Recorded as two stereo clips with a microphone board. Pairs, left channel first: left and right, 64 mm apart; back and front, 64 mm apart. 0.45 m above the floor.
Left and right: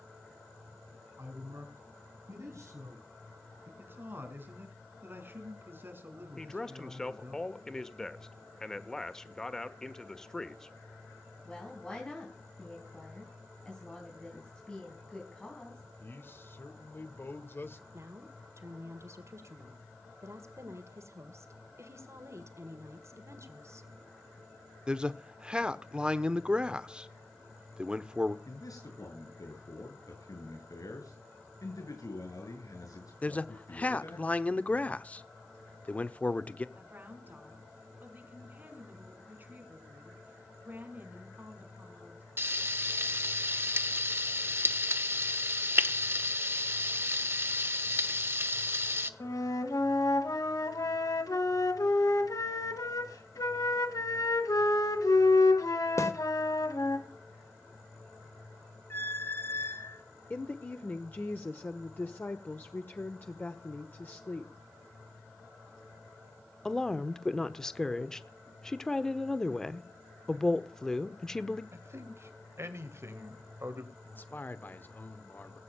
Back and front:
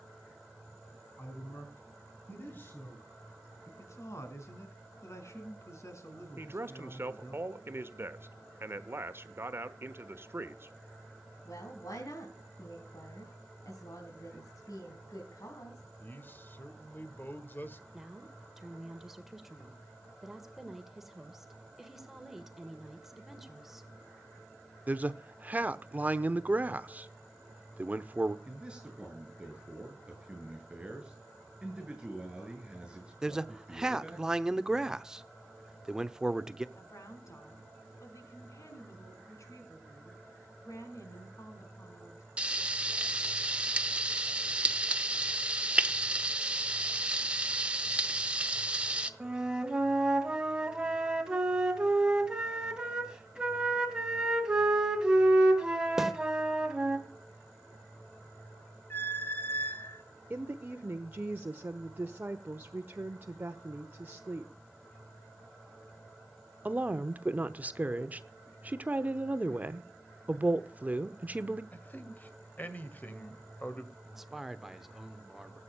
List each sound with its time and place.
1.2 s a man speaking: 125° right, 5 m
3.8 s a man speaking: 145° right, 4 m
6.4 s a man speaking: 15° left, 1.3 m
11.4 s a woman speaking: 165° left, 3.5 m
16.0 s a man speaking: 130° left, 1.5 m
17.9 s a woman speaking: 85° right, 1.9 m
24.9 s a man speaking: 30° right, 0.8 m
28.4 s a man speaking: 75° left, 8 m
33.2 s a man speaking: 65° left, 0.8 m
36.8 s a woman speaking: 150° right, 5 m
42.4 s frying: 65° right, 1.1 m
49.2 s a flute: 75° left, 2 m
56.0 s a snare drum: 80° left, 1.3 m
58.9 s a squeak: 130° left, 1.0 m
60.3 s a woman speaking: 45° left, 1.0 m
66.7 s a woman speaking: 20° left, 1.0 m
71.7 s a man speaking: 125° right, 2 m
74.0 s a man speaking: 80° left, 1.2 m